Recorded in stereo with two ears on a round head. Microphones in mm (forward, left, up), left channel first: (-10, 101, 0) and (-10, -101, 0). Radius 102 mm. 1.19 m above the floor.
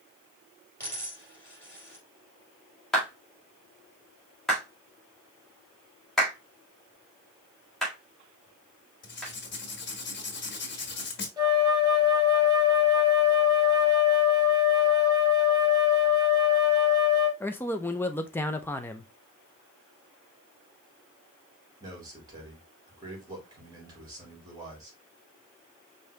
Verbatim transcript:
Ursula Winwood looked down upon him. No, said Teddy, a grave look coming into his sunny blue eyes.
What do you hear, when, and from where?
0.8 s a dropped coin: 10° left (ahead or behind), 2.5 m
2.9 s a clap: centre (ahead or behind), 2.5 m
9.0 s writing: 55° left (ahead or behind), 1.7 m
11.4 s a flute: 20° right (ahead or behind), 1.2 m
17.4 s a man speaking: 10° left (ahead or behind), 0.5 m
21.8 s a man speaking: 15° right (ahead or behind), 3 m